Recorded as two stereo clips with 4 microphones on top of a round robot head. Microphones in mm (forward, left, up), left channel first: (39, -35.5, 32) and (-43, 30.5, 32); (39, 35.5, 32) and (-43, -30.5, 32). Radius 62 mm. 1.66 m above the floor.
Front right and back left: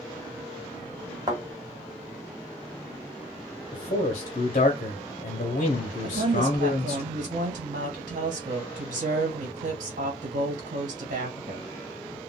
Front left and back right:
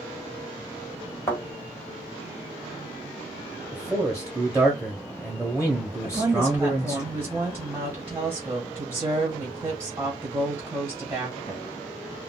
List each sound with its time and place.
1.3 s a thud: 95° left, 1.4 m
3.7 s a man speaking: 65° right, 0.7 m
6.0 s a woman speaking: 140° left, 1.5 m